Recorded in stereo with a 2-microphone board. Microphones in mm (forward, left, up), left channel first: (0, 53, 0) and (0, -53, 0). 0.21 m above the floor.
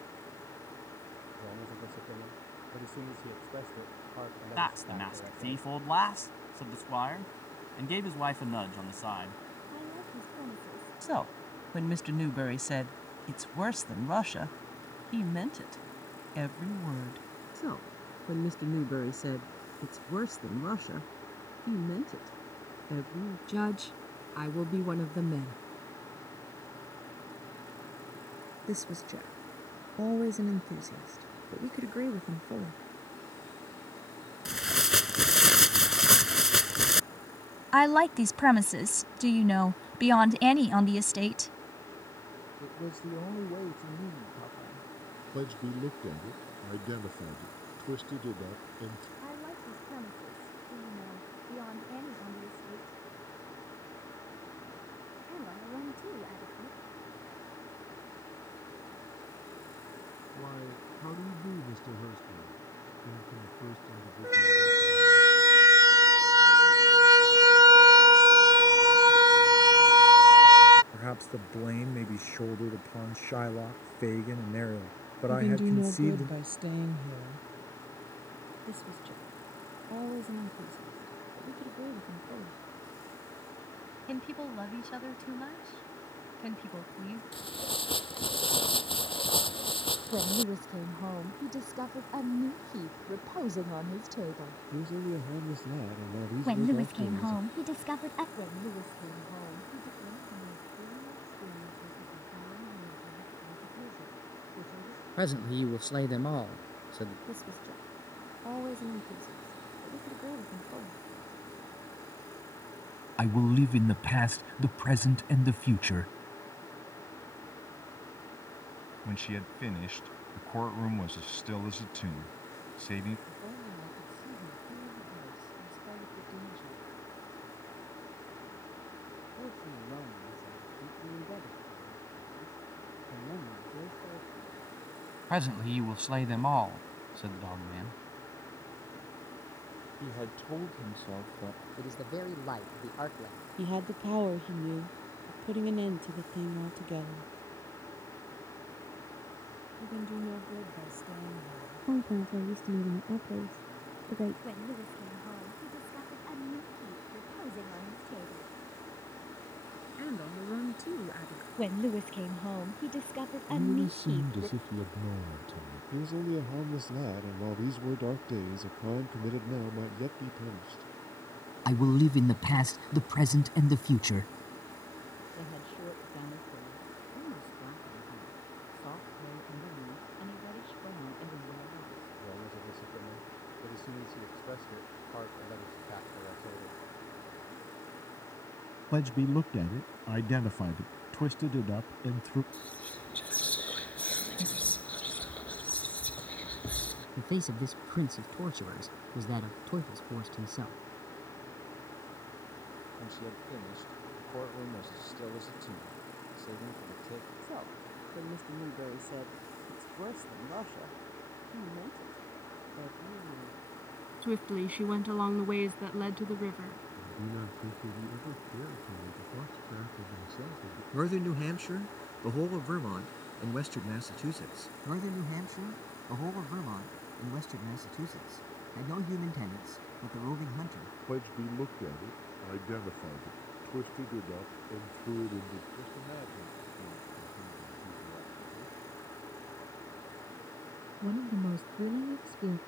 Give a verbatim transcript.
But as soon as he expressed it, Hart and That's the masked thief, old lass, said the squire, and gave his wife a nudge on the side. I like his promises. So, when Mister Newberry said, "It's worse than Russia," he meant it. Every word. So, when Mister Newberry said, "It's worse than Russia," he meant it. Every... Judge, I will be one of the men. This was Jack. Always an enthusiast, but we could agree with him fully. I like these premises, do you know, beyond any on the estate. It was the only way to me, Papa. Pledgeby looked at it, identified it, twisted it up, and... I like these premises, do you know, beyond any on the estate. And on the run, too, added Dick. Why, how do you do, Mister Hurston? Came from the first individual. Perhaps the blame may be shouldered upon Shylock, Fagin, and Ariel, but you I had conceived no good by staying here. This was Jack. Always an enthusiast, but we could agree with him fully. Can people love each other too much? Can people please? When Lewis came home, he discovered a new heap reposing on his table. He was only a homeless lad, and not easily When Lewis came home, he discovered a... When Lewis came home, he discovered Presently you will slay them all, said the... This was Jack. Always an enthusiast, but we could agree with him fully. I will live in the past, the present, and the future. When she had finished, the courtroom was as still as a tomb, saving... If only I could see him through the house in spite of the danger. Fourteen Romans are deeply indebted to them, and none of those faults. Presently you will slay them all, said the dogman. He had told himself that it is the very light of the Ark-Land. He had the power, he knew, of putting an end to the thing altogether. You can do no good by staying here. Sometimes I used to live in our place, the great... When Lewis came home, he discovered a new heap reposing on his table. And on the run, too, added... When Lewis came home, he discovered a new heap... It really seemed as if he had known until now. He was only a harmless lad, and while these were dark days, a crime committed now might yet be punished. I will live in the past, the present, and the future. They had short, downy clothes, almost black and white, soft hair underneath, and a reddish brown in the lower eyes. Well, was a discipline, but as soon as he expressed it, Hart and others attacked the rhetoric. Pledgeby looked at it, identified it, twisted it up, and threw... The face of this prince of torturers was that of Teufelsforst himself. When she had finished, the courtroom was as still as a tomb, saving for the tick. So, when Mister Newberry said, "It's worse than Russia," he meant it. Every word. Swiftly she went along the ways that led to the river. I do not think that he ever cared to make a foxcraft of himself. Northern New Hampshire, the whole of Vermont, and western Massachusetts. Northern New Hampshire, the whole of Vermont, and western Massachusetts had no human tenants but the roving hunter. Pledgeby looked at it, identified it, twisted it up, and threw it into... Just imagine. One of the most thrilling experiences...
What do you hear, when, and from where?
1.4 s a man speaking: 65° right (ahead or behind)
4.6 s a man speaking: 25° left (ahead or behind)
9.7 s a woman speaking: 55° right (ahead or behind)
11.0 s a woman speaking: 5° left (ahead or behind)
17.6 s a woman speaking: 35° left (ahead or behind)
23.5 s a woman speaking: centre (ahead or behind)
28.7 s a woman speaking: 35° right (ahead or behind)
34.5 s tearing paper: 5° right (ahead or behind)
37.7 s a woman speaking: centre (ahead or behind)
42.6 s a man speaking: 60° left (ahead or behind)
45.3 s a man speaking: 55° right (ahead or behind)
49.2 s a woman speaking: 5° right (ahead or behind)
55.3 s a woman speaking: 20° right (ahead or behind)
60.4 s a man speaking: 50° left (ahead or behind)
64.2 s a siren: 30° right (ahead or behind); by 70.8 s 40° right (ahead or behind)
70.9 s a man speaking: 25° left (ahead or behind)
75.3 s a woman speaking: 60° right (ahead or behind)
78.7 s a woman speaking: 75° right (ahead or behind)
84.1 s a woman speaking: 10° left (ahead or behind)
87.3 s tearing paper: 60° left (ahead or behind)
90.1 s a woman speaking: 35° right (ahead or behind)
94.7 s a man speaking: 65° right (ahead or behind)
96.5 s a woman speaking: 5° right (ahead or behind)
98.4 s a woman speaking: 50° left (ahead or behind)
100.0 s a woman speaking: 85° right
105.2 s a man speaking: 45° left (ahead or behind)
107.3 s a woman speaking: 20° right (ahead or behind)
113.2 s a man speaking: 20° left (ahead or behind)
119.0 s a man speaking: 10° left (ahead or behind)
123.3 s a woman speaking: 45° right (ahead or behind)
129.3 s a man speaking: 35° left (ahead or behind)
135.3 s a man speaking: 15° right (ahead or behind)
140.0 s a man speaking: 15° left (ahead or behind)
141.8 s a man speaking: 40° left (ahead or behind)
143.6 s a woman speaking: 60° right (ahead or behind)
149.8 s a woman speaking: 20° right (ahead or behind)
151.9 s a woman speaking: 20° right (ahead or behind)
154.4 s a woman speaking: centre (ahead or behind)
160.0 s a woman speaking: 25° left (ahead or behind)
161.6 s a woman speaking: 10° left (ahead or behind)
163.5 s a man speaking: 80° right
165.9 s a man speaking: 50° right (ahead or behind)
171.7 s a man speaking: 40° left (ahead or behind)
175.4 s a woman speaking: 60° left (ahead or behind)
182.2 s a man speaking: 50° left (ahead or behind)
188.9 s a man speaking: 25° left (ahead or behind)
192.5 s whispering: 15° left (ahead or behind)
197.2 s a man speaking: 45° right (ahead or behind)
203.0 s a man speaking: 35° left (ahead or behind)
207.4 s a woman speaking: 55° right (ahead or behind)
214.2 s a woman speaking: 15° right (ahead or behind)
217.0 s a man speaking: 45° right (ahead or behind)
220.9 s a man speaking: centre (ahead or behind)
224.8 s a man speaking: 40° right (ahead or behind)
231.1 s a man speaking: 15° left (ahead or behind)
235.7 s a man speaking: 60° left (ahead or behind)
241.0 s a woman speaking: 55° right (ahead or behind)